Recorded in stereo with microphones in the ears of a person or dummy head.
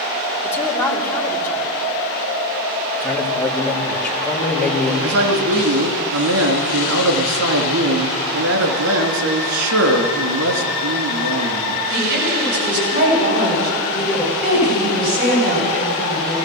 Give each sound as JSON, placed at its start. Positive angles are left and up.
{"t": 0.4, "sound": "a woman speaking", "side_deg": 15, "distance_m": 3.0}
{"t": 3.0, "sound": "a man speaking", "side_deg": 5, "distance_m": 4.0}
{"t": 5.0, "sound": "a man speaking", "side_deg": -80, "distance_m": 3.0}
{"t": 11.9, "sound": "a woman speaking", "side_deg": -55, "distance_m": 8.5}